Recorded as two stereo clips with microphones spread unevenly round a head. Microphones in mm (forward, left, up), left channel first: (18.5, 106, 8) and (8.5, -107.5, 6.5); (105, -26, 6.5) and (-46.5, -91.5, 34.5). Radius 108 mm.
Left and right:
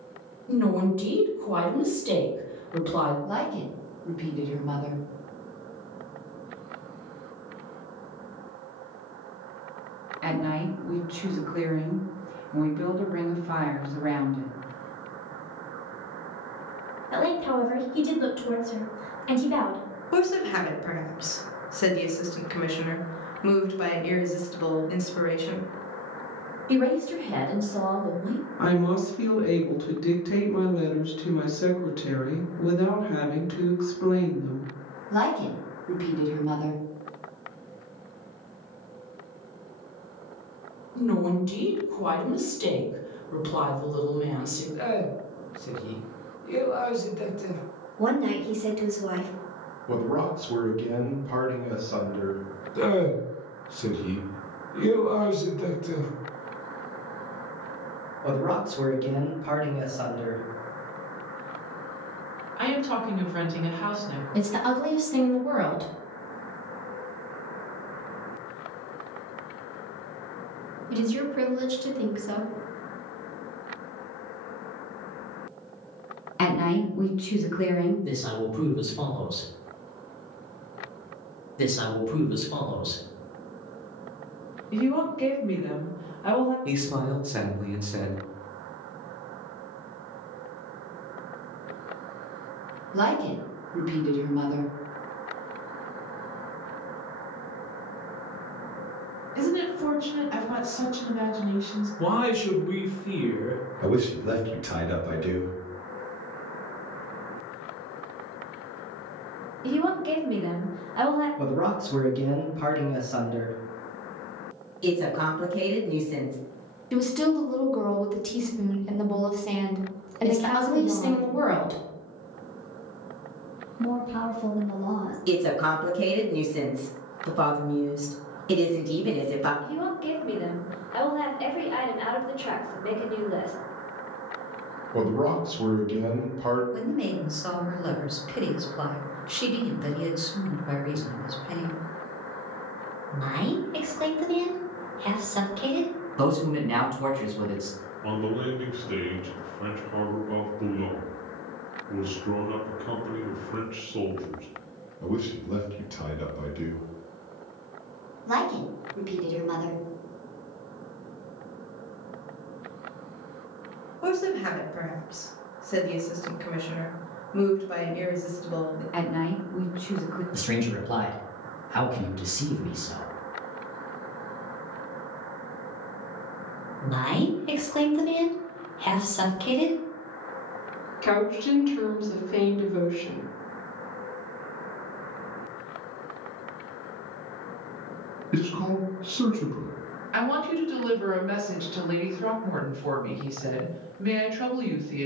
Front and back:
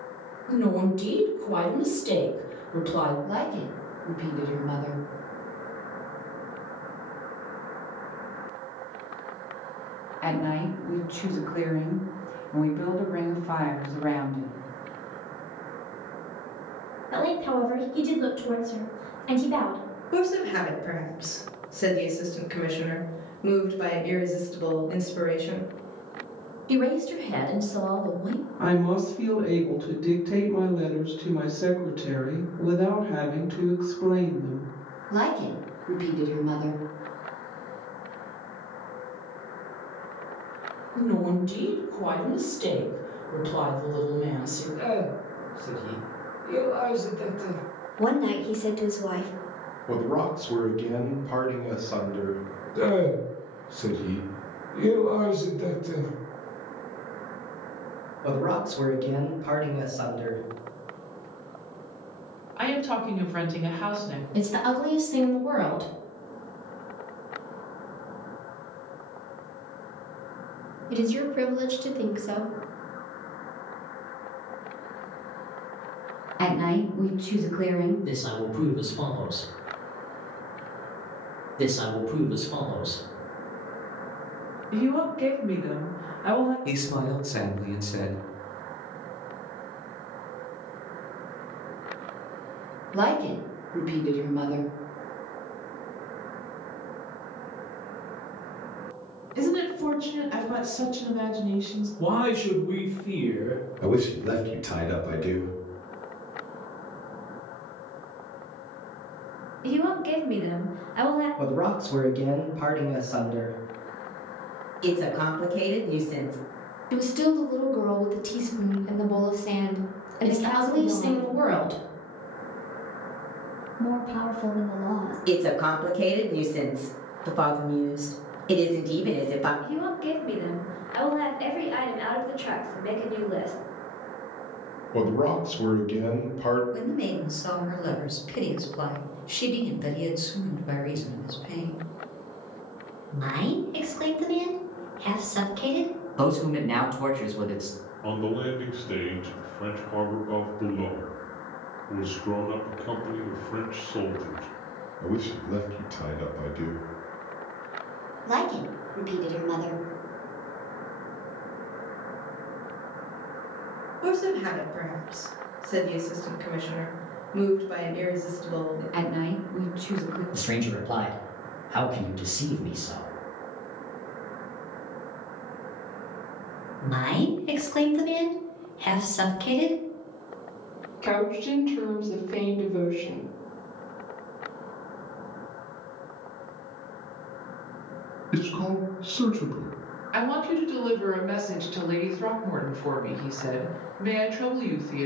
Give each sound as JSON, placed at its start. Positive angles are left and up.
{"t": 0.5, "sound": "a woman speaking", "azimuth_deg": 5, "distance_m": 0.9}
{"t": 3.2, "sound": "a woman speaking", "azimuth_deg": 175, "distance_m": 0.5}
{"t": 10.2, "sound": "a woman speaking", "azimuth_deg": -50, "distance_m": 0.9}
{"t": 17.1, "sound": "a woman speaking", "azimuth_deg": 65, "distance_m": 0.7}
{"t": 20.1, "sound": "a woman speaking", "azimuth_deg": 75, "distance_m": 0.7}
{"t": 26.7, "sound": "a woman speaking", "azimuth_deg": -175, "distance_m": 0.8}
{"t": 28.6, "sound": "a woman speaking", "azimuth_deg": 120, "distance_m": 0.6}
{"t": 35.1, "sound": "a woman speaking", "azimuth_deg": -170, "distance_m": 1.1}
{"t": 41.0, "sound": "a woman speaking", "azimuth_deg": 95, "distance_m": 0.9}
{"t": 44.7, "sound": "a man speaking", "azimuth_deg": 90, "distance_m": 0.7}
{"t": 48.0, "sound": "a woman speaking", "azimuth_deg": -35, "distance_m": 0.6}
{"t": 49.9, "sound": "a man speaking", "azimuth_deg": -65, "distance_m": 0.6}
{"t": 52.8, "sound": "a man speaking", "azimuth_deg": 100, "distance_m": 1.0}
{"t": 58.2, "sound": "a man speaking", "azimuth_deg": -160, "distance_m": 0.8}
{"t": 62.6, "sound": "a woman speaking", "azimuth_deg": -70, "distance_m": 1.0}
{"t": 64.3, "sound": "a woman speaking", "azimuth_deg": -165, "distance_m": 1.2}
{"t": 70.9, "sound": "a woman speaking", "azimuth_deg": -110, "distance_m": 0.6}
{"t": 76.4, "sound": "a woman speaking", "azimuth_deg": 100, "distance_m": 1.0}
{"t": 78.0, "sound": "a man speaking", "azimuth_deg": 10, "distance_m": 0.8}
{"t": 81.6, "sound": "a man speaking", "azimuth_deg": 140, "distance_m": 0.8}
{"t": 84.7, "sound": "a woman speaking", "azimuth_deg": 165, "distance_m": 0.7}
{"t": 86.7, "sound": "a man speaking", "azimuth_deg": -10, "distance_m": 0.6}
{"t": 92.9, "sound": "a woman speaking", "azimuth_deg": -80, "distance_m": 1.1}
{"t": 99.3, "sound": "a woman speaking", "azimuth_deg": -170, "distance_m": 1.2}
{"t": 102.0, "sound": "a man speaking", "azimuth_deg": 100, "distance_m": 1.1}
{"t": 103.8, "sound": "a man speaking", "azimuth_deg": -145, "distance_m": 1.1}
{"t": 109.6, "sound": "a woman speaking", "azimuth_deg": -160, "distance_m": 0.5}
{"t": 111.4, "sound": "a man speaking", "azimuth_deg": -75, "distance_m": 1.3}
{"t": 114.8, "sound": "a woman speaking", "azimuth_deg": -160, "distance_m": 1.3}
{"t": 116.9, "sound": "a woman speaking", "azimuth_deg": 0, "distance_m": 0.7}
{"t": 120.2, "sound": "a woman speaking", "azimuth_deg": 165, "distance_m": 0.6}
{"t": 123.8, "sound": "a woman speaking", "azimuth_deg": 15, "distance_m": 1.2}
{"t": 125.3, "sound": "a woman speaking", "azimuth_deg": -75, "distance_m": 1.2}
{"t": 129.6, "sound": "a woman speaking", "azimuth_deg": 25, "distance_m": 0.8}
{"t": 134.9, "sound": "a man speaking", "azimuth_deg": -20, "distance_m": 0.7}
{"t": 136.7, "sound": "a woman speaking", "azimuth_deg": -5, "distance_m": 0.8}
{"t": 143.1, "sound": "a woman speaking", "azimuth_deg": -160, "distance_m": 1.1}
{"t": 146.2, "sound": "a man speaking", "azimuth_deg": -75, "distance_m": 1.2}
{"t": 148.0, "sound": "a man speaking", "azimuth_deg": -65, "distance_m": 0.6}
{"t": 155.0, "sound": "a man speaking", "azimuth_deg": 15, "distance_m": 1.1}
{"t": 158.3, "sound": "a woman speaking", "azimuth_deg": -105, "distance_m": 0.7}
{"t": 164.0, "sound": "a woman speaking", "azimuth_deg": 165, "distance_m": 0.8}
{"t": 168.9, "sound": "a woman speaking", "azimuth_deg": 170, "distance_m": 0.6}
{"t": 170.3, "sound": "a man speaking", "azimuth_deg": -85, "distance_m": 1.2}
{"t": 176.8, "sound": "a woman speaking", "azimuth_deg": 20, "distance_m": 0.7}
{"t": 181.0, "sound": "a woman speaking", "azimuth_deg": 105, "distance_m": 0.8}
{"t": 188.3, "sound": "a man speaking", "azimuth_deg": -85, "distance_m": 1.2}
{"t": 190.1, "sound": "a woman speaking", "azimuth_deg": -140, "distance_m": 1.1}